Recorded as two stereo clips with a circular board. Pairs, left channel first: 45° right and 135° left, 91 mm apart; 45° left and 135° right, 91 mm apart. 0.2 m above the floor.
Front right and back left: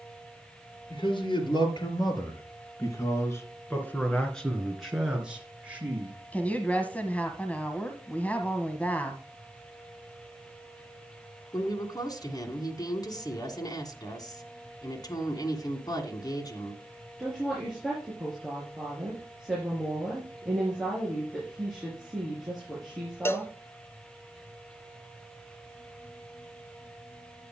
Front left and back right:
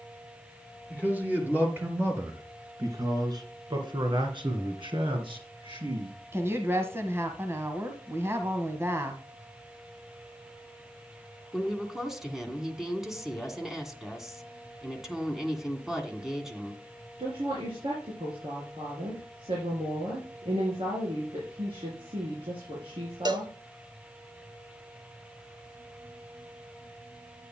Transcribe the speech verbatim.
Because he had loved her mother, because, but for an accident of chance, she... Can you dress in half an hour? We have only that. When we were close to him, he deigned to see us and asked us, in a tone anything but engaging. "Let's want your spectacles, godfather," said Romola, in anxiety that he should see just what she saw.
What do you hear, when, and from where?
0.9 s a man speaking: 60° right, 4 m; by 6.2 s 160° right, 3.5 m
6.3 s a woman speaking: 105° right, 1.2 m
11.5 s a woman speaking: 50° right, 2 m
17.2 s a woman speaking: 135° right, 5 m
23.2 s a cowbell: 105° right, 0.7 m